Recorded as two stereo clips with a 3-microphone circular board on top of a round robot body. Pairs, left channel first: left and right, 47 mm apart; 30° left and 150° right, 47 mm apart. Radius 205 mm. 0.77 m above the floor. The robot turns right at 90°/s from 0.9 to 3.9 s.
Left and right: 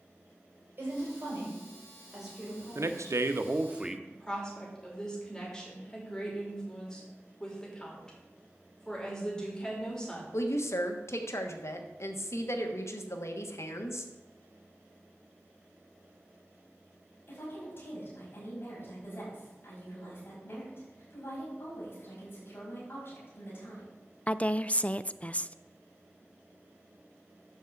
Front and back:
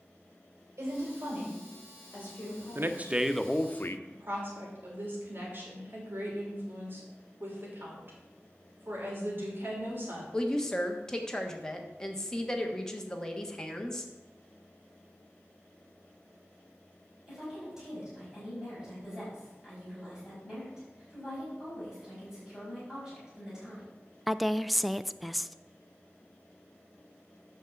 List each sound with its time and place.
0.8 s a woman speaking: 135° right, 5.5 m; by 3.2 s 70° left, 5.5 m
2.8 s a man speaking: 115° right, 0.9 m; by 4.0 s 10° right, 0.9 m
4.1 s a woman speaking: 165° left, 3.5 m
10.3 s a woman speaking: 105° left, 1.4 m
17.3 s a woman speaking: 135° left, 5.5 m
24.3 s a woman speaking: 120° left, 0.6 m